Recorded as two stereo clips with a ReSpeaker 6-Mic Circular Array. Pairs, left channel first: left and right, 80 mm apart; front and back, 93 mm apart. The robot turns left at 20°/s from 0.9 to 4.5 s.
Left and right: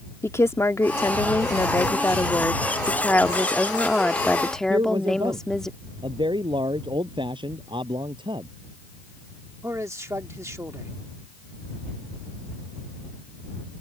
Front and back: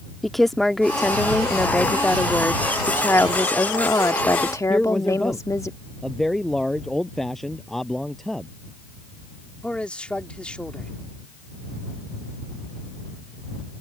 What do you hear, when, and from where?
0.2 s a woman speaking: 85° left; by 5.7 s 15° left
4.7 s a man speaking: 85° right
9.6 s a man speaking: 70° right